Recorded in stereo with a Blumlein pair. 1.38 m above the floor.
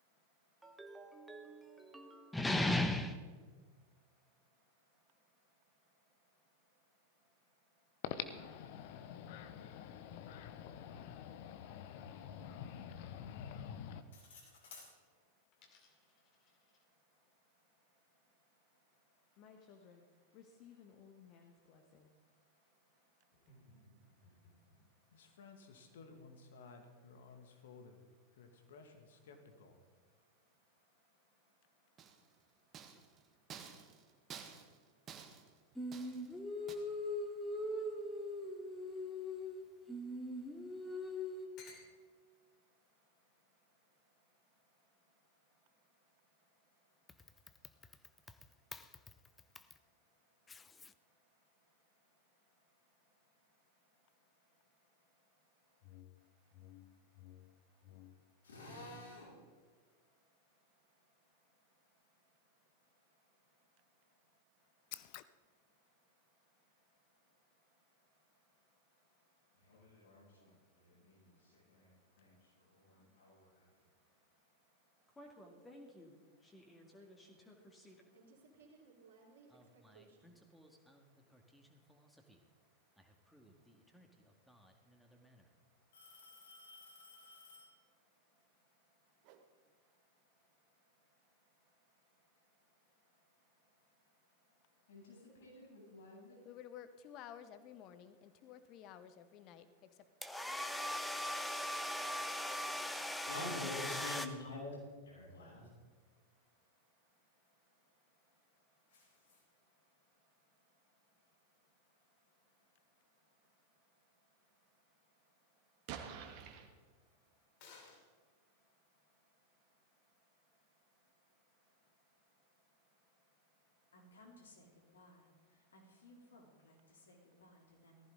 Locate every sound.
0.6 s a ringtone: 5° right, 1.4 m
2.3 s a door slam: 5° left, 1.0 m
8.0 s breathing: 50° left, 0.9 m
14.1 s cutlery clinking: 60° left, 4 m
15.5 s a dropped coin: 35° left, 2.5 m
19.4 s a woman speaking: 40° left, 1.5 m
23.3 s laughter: 50° left, 5.5 m
25.1 s a man speaking: 60° left, 2 m
32.0 s a rattle: 25° right, 1.6 m
35.8 s singing: 5° left, 2 m
41.6 s a clink: 40° left, 3 m
47.1 s typing on a keyboard: 15° left, 0.7 m
50.5 s tearing paper: 15° left, 0.5 m
55.8 s a whoosh: 50° left, 0.5 m
58.4 s a drill: 70° left, 8.5 m
64.9 s scissors: 45° left, 0.6 m
69.5 s a man speaking: 70° left, 7.5 m
75.1 s a woman speaking: 15° left, 2.5 m
78.1 s a woman speaking: 60° right, 3.5 m
79.5 s a man speaking: straight ahead, 2.5 m
85.9 s a phone ringing: 60° left, 8.5 m
89.2 s a whoosh: 45° right, 1.4 m
94.9 s a woman speaking: 60° left, 8 m
96.5 s a woman speaking: 40° left, 1.1 m
100.2 s a hair dryer: 5° left, 0.9 m
103.3 s a man speaking: 70° left, 9 m
108.9 s tearing paper: 65° left, 5.5 m
115.9 s an explosion: 45° right, 1.8 m
117.6 s a gunshot: 45° left, 5.5 m
123.9 s a woman speaking: 70° left, 4 m